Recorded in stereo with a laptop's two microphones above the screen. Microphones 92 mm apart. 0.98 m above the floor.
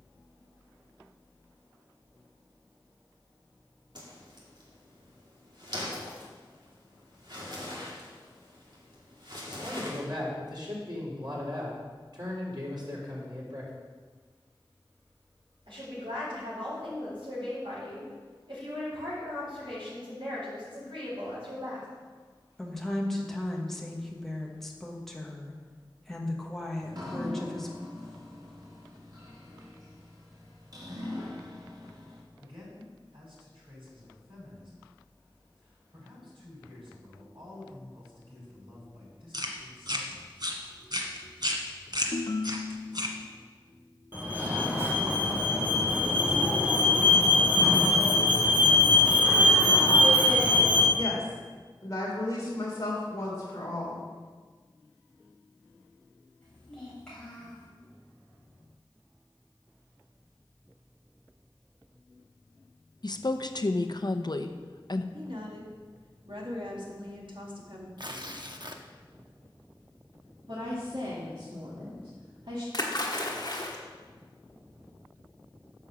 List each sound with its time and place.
4.0 s a whoosh: 60° right (ahead or behind), 2 m
9.4 s a man speaking: 55° right (ahead or behind), 3.5 m
15.7 s a woman speaking: 75° right (ahead or behind), 4.5 m
22.6 s a woman speaking: 5° left (ahead or behind), 1.1 m
26.8 s dripping: 50° right (ahead or behind), 2.5 m
32.4 s a man speaking: 85° right, 5 m
39.3 s chewing: 55° right (ahead or behind), 1.3 m
42.1 s a ringtone: 50° left (ahead or behind), 0.5 m
44.1 s a fire alarm: 20° right (ahead or behind), 1.7 m
51.0 s a woman speaking: 40° left (ahead or behind), 3 m
56.4 s a child speaking: 10° left (ahead or behind), 4 m
63.0 s a woman speaking: 50° left (ahead or behind), 0.7 m
65.1 s a woman speaking: 70° right (ahead or behind), 2 m
68.0 s tearing paper: 55° right (ahead or behind), 0.8 m
70.5 s a woman speaking: 75° right (ahead or behind), 1.9 m
72.7 s a splash: 50° left (ahead or behind), 1.1 m